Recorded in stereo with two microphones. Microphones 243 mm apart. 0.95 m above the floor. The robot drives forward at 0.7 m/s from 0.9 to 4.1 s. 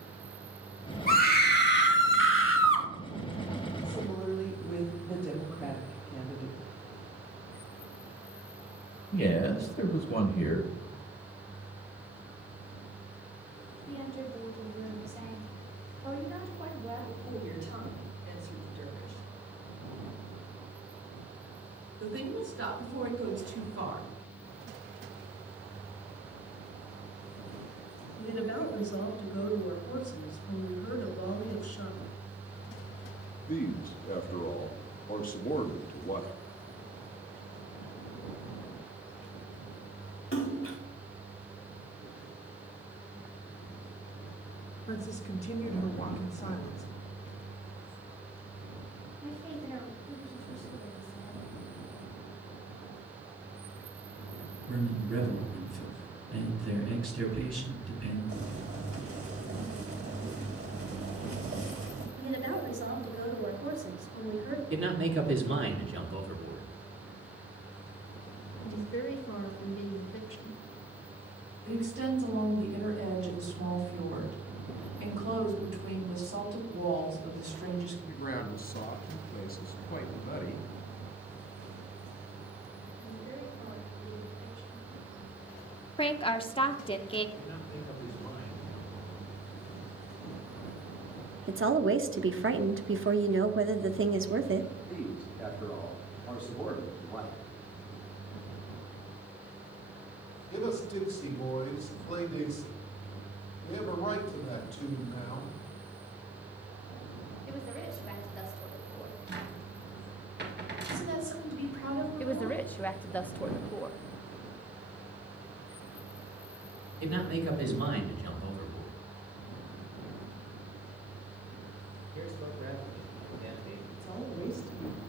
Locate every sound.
1.1 s a scream: 40° left (ahead or behind), 1.9 m; by 2.9 s 65° left (ahead or behind), 1.3 m
3.8 s a woman speaking: 5° right (ahead or behind), 5.5 m
9.1 s a man speaking: 40° left (ahead or behind), 1.0 m
13.9 s a woman speaking: 25° right (ahead or behind), 5.5 m
17.2 s a woman speaking: 55° right (ahead or behind), 4 m
22.0 s a woman speaking: 75° right (ahead or behind), 4 m
28.2 s a woman speaking: 70° left (ahead or behind), 2.0 m
33.5 s a man speaking: 35° left (ahead or behind), 1.2 m
40.3 s a splash: 55° left (ahead or behind), 1.6 m
44.9 s a woman speaking: 30° left (ahead or behind), 1.8 m
49.2 s a woman speaking: 25° right (ahead or behind), 3 m
54.7 s a man speaking: 85° right, 5.5 m
58.3 s boiling: 60° right (ahead or behind), 2.5 m
62.2 s a woman speaking: 75° right (ahead or behind), 2 m
64.7 s a man speaking: 55° right (ahead or behind), 1.8 m
68.6 s a woman speaking: 60° left (ahead or behind), 1.6 m
71.7 s a woman speaking: 65° right (ahead or behind), 5.5 m
78.1 s a man speaking: 40° left (ahead or behind), 1.1 m
83.0 s a woman speaking: 35° right (ahead or behind), 4.5 m
86.0 s a woman speaking: 20° left (ahead or behind), 0.6 m
87.3 s a man speaking: 5° left (ahead or behind), 5.5 m
91.5 s a woman speaking: 55° right (ahead or behind), 0.7 m
94.9 s a man speaking: 5° right (ahead or behind), 5 m
100.5 s a man speaking: 30° left (ahead or behind), 3.5 m
107.5 s a woman speaking: centre (ahead or behind), 4.5 m
109.3 s a cupboard door: 45° right (ahead or behind), 1.5 m
110.9 s a woman speaking: 85° right, 4 m
112.2 s a woman speaking: 5° left (ahead or behind), 0.6 m
117.0 s a man speaking: 75° right (ahead or behind), 2.5 m
122.1 s a man speaking: 70° right (ahead or behind), 1.4 m
123.9 s a woman speaking: 20° left (ahead or behind), 5 m